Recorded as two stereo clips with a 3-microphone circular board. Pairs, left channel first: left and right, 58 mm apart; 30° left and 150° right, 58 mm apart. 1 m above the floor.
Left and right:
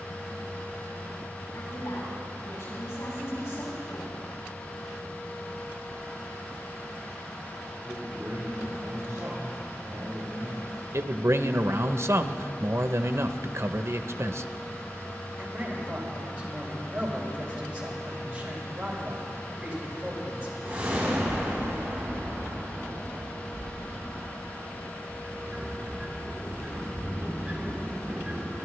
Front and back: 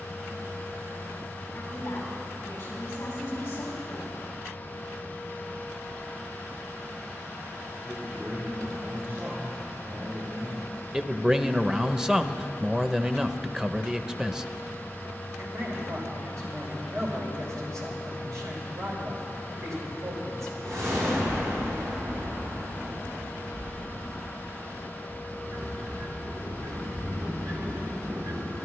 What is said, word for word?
It would bring in around some, more than enough to cover the expenses. It ran a while, so nearly nobody dressed himself like the shiny Rockwell agrees with Fulton's.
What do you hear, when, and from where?
1.5 s a woman speaking: 85° left, 6.5 m
7.8 s a man speaking: 105° right, 6.5 m
10.9 s a man speaking: 75° right, 0.6 m
15.4 s a man speaking: 160° right, 4.5 m
20.6 s a whoosh: 160° right, 5 m
25.0 s a sliding door: 155° right, 1.4 m